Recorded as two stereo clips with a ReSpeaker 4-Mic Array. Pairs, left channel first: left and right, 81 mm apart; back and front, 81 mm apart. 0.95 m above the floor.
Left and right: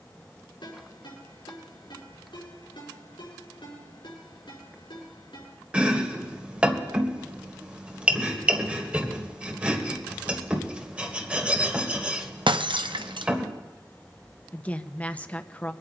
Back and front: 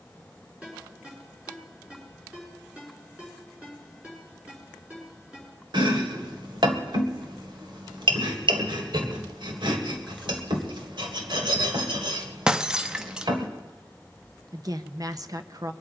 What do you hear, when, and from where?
0.6 s a ringtone: 75° left, 5.5 m
5.7 s chopping: 15° right, 1.7 m
12.5 s breaking glass: 80° right, 0.7 m
14.5 s a woman speaking: 25° left, 0.8 m